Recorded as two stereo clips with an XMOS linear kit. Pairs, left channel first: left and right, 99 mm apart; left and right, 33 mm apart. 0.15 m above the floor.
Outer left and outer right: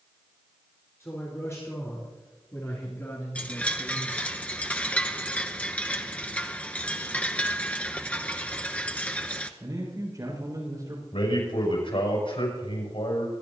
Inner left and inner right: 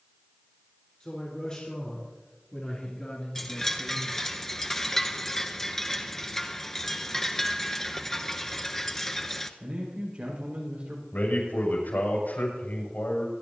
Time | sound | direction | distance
1.0 | a man speaking | 30° left (ahead or behind) | 4.5 m
3.4 | a chime | 15° left (ahead or behind) | 0.7 m
9.6 | a man speaking | 35° right (ahead or behind) | 6.5 m
11.1 | a man speaking | 70° left (ahead or behind) | 6.5 m